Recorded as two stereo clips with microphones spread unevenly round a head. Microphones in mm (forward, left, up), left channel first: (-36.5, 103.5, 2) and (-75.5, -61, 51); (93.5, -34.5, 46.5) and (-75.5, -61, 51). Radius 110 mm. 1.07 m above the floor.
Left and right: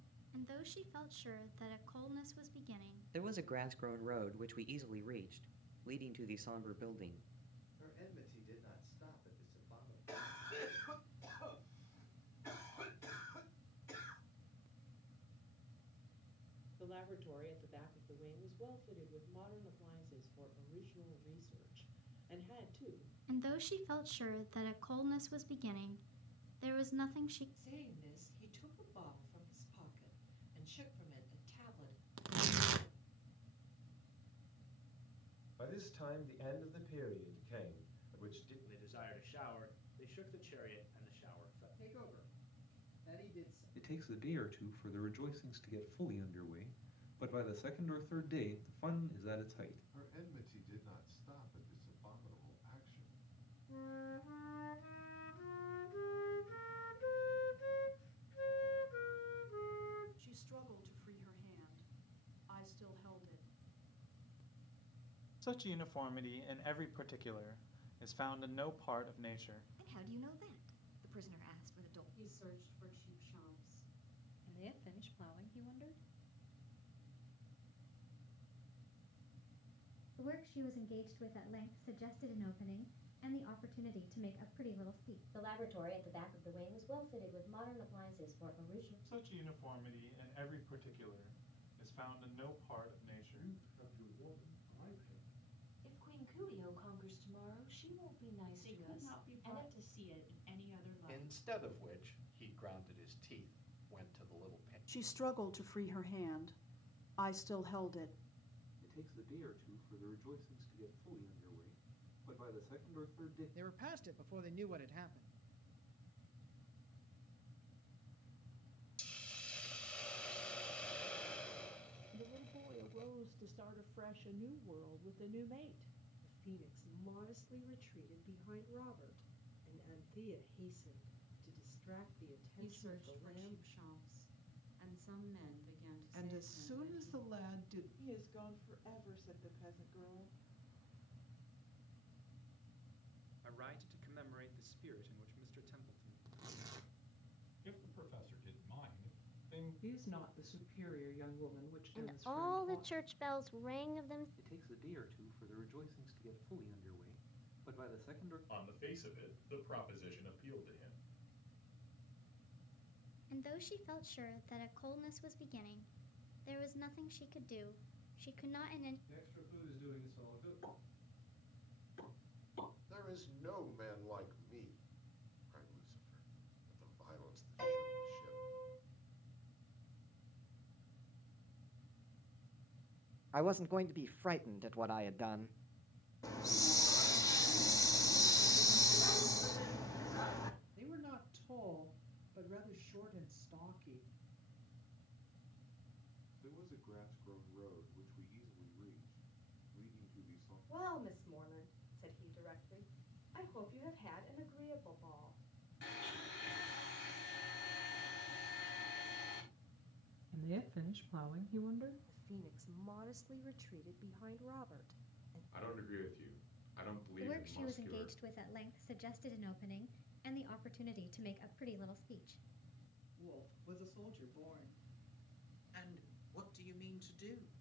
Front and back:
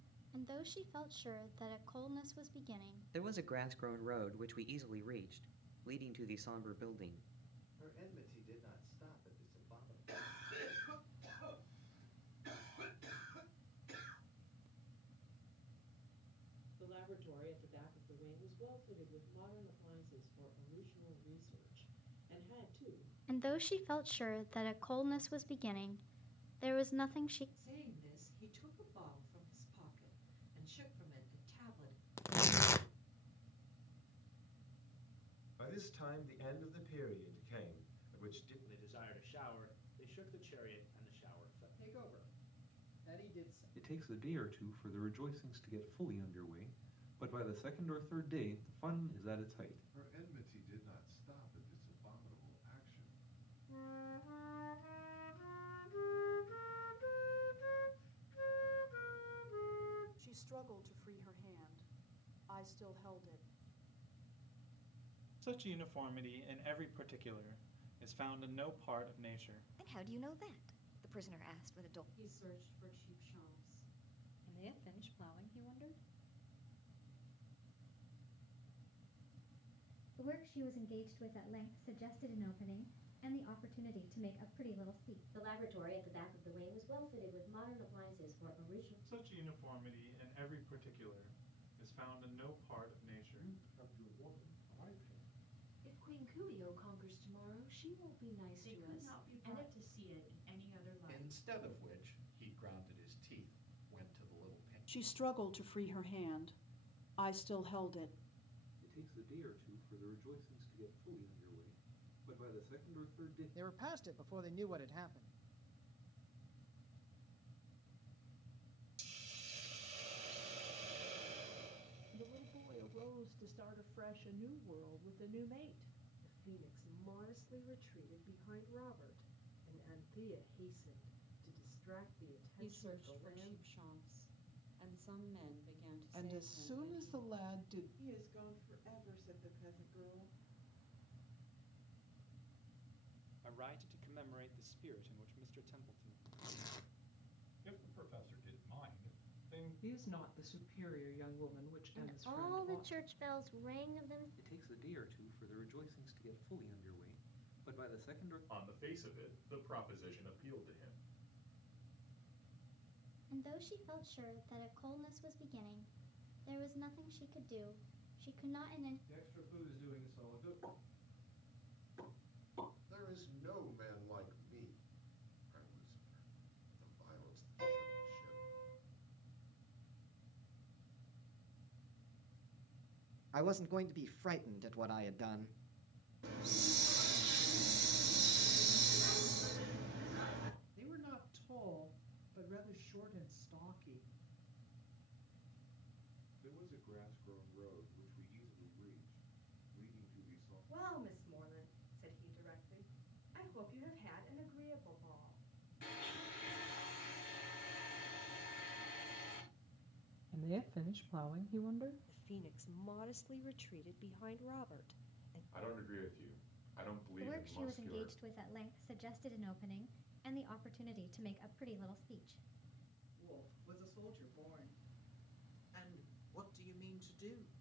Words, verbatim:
And though she felt sure that a coldness was beginning, There was a grass-grown road which we easily reached, leading to the somber building. Her enmity did not stop at this abominable sight. The laboratory at the back of the wing was well fitted with modern appliances for original research, and had, too. And though she felt sure that a coldness was beginning, there was nothing she... Saying this, he took a bottle from his pocket and shook from it a tablet. By this time, the end of the period came, at which When they desired a shower, they shook the chariot, and the shower fell. Take over. Betty did so. It takes a day or two for the rejoicings to get fully underway, but by the second or third day, the fun is at its height. Her enmity did not stop at this abominable action. She struggled to free her hand. I still held it. Such uniformity in every particular is found in no part of nature. And how do you know that? The prisoner asked with a dull. He searched for cheap shops. Can they have finished plowing, he wondered? The work she was engaged with at length suggested an opening and the opportunity to make a pretty little speech. The laboratory at the back of the wing was well fitted with modern appliances for original... Such uniformity in every particular is found in no part of nature. You have your woman, my pen. If Queen Cubio conquers tomorrow, she won't be nice they to us. They could not be brought and to see it in any other light. Instead of which, he grounded his teeth, went to the little pen. She struggled to free her hand. I still held it. It takes a day or two for the rejoicings to get fully underway, but by the second or third day... They were past it before they knew what had happened. The little boy arose to start afresh a new world with a new mate. The phoenix modestly retreated behind Robert, and Anthea hastened to distract the attention he searched of the for cheap shops, and some men began to say and as soon as the lad did... He is gone forever, said the peasant girl. A rite to commemorate the spirit in which Mister Templeton... If the professor didn't mind, then... He is not the superior young woman which and Emma's all the church bells rang of them. It takes a day or two for the rejoicings to get fully underway, but by the second or... On the face of it, the proposition appealed to him. And though she felt sure that a coldness was beginning, there was nothing she could do. She could not in any... The extra food is doing us all good. There is no man like me, cried Lucifer, with the violence that shook the ship. I wasn't going to be frightened at what I had done. They were not tall, but rather short and stocky. There was a grass-grown road which we easily reached, leading to the song. Well, Miss Morland, said he directly, I hope you have had an agreeable ball. Can they have finished plowing, he wondered? The phoenix modestly retreated behind Robert. And I don't agree with you. I don't believe in the work she was engaged with at length suggested an opening and the opportunity to make a pretty little speech. Wolfe was a soldier born. And what do you mean to do?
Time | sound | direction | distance
0.3 | a woman speaking | 105° right | 0.8 m
3.1 | a man speaking | 150° right | 0.8 m
7.8 | a man speaking | 95° left | 3.5 m
10.1 | a cough | 150° left | 4.5 m
16.8 | a woman speaking | 165° left | 8 m
23.3 | a woman speaking | 75° right | 0.6 m
27.6 | a woman speaking | 125° left | 7 m
32.2 | tearing paper | 70° right | 0.5 m
35.6 | a man speaking | 15° left | 2 m
38.6 | a man speaking | 55° left | 1.4 m
41.8 | a woman speaking | 35° left | 1.8 m
43.8 | a man speaking | 100° left | 1.7 m
49.9 | a man speaking | 140° left | 8.5 m
53.7 | a flute | 40° left | 0.9 m
60.2 | a woman speaking | 100° right | 1.5 m
65.4 | a man speaking | 135° left | 1.0 m
69.8 | a woman speaking | 80° right | 0.8 m
72.2 | a woman speaking | 150° left | 6.5 m
74.5 | a woman speaking | 55° left | 1.1 m
80.2 | a woman speaking | 55° left | 0.9 m
85.3 | a woman speaking | 150° left | 4.5 m
89.0 | a man speaking | 135° left | 7.5 m
93.1 | a man speaking | 80° left | 5.5 m
95.8 | a woman speaking | 135° left | 6.5 m
98.6 | a woman speaking | 125° left | 7.5 m
101.1 | a man speaking | 160° left | 3 m
104.9 | a woman speaking | 45° left | 0.8 m
108.8 | a man speaking | 145° left | 7 m
113.5 | a man speaking | 120° right | 0.5 m
119.0 | a hiss | 175° right | 0.9 m
122.1 | a woman speaking | 160° right | 0.8 m
126.2 | a woman speaking | 120° left | 8.5 m
132.6 | a woman speaking | 110° right | 1.5 m
136.1 | a woman speaking | 105° right | 1.2 m
138.0 | a woman speaking | 140° left | 3 m
143.4 | a man speaking | 120° right | 1.3 m
146.2 | tearing paper | 55° right | 0.8 m
147.6 | a man speaking | 110° left | 8.5 m
149.8 | a woman speaking | 40° left | 1.1 m
151.9 | a woman speaking | 155° left | 0.6 m
154.4 | a man speaking | 5° right | 1.5 m
158.5 | a man speaking | 115° left | 4.5 m
163.3 | a woman speaking | 115° left | 0.8 m
169.1 | a man speaking | 95° left | 5.5 m
170.6 | a pop | 115° left | 8.5 m
172.9 | a man speaking | 165° left | 3 m
177.6 | a piano | 160° left | 7.5 m
183.3 | a man speaking | 170° left | 0.6 m
186.2 | a hiss | 150° left | 1.3 m
190.8 | a woman speaking | 160° right | 1.6 m
196.4 | a man speaking | 145° left | 7 m
200.7 | a woman speaking | 140° left | 4 m
205.8 | a blender | 55° left | 3.5 m
210.3 | a woman speaking | 100° right | 0.7 m
212.1 | a woman speaking | 20° right | 0.6 m
215.5 | a man speaking | 85° left | 2.5 m
217.2 | a woman speaking | 100° left | 1.0 m
223.2 | a woman speaking | 125° left | 8.5 m
225.7 | a man speaking | 80° left | 1.7 m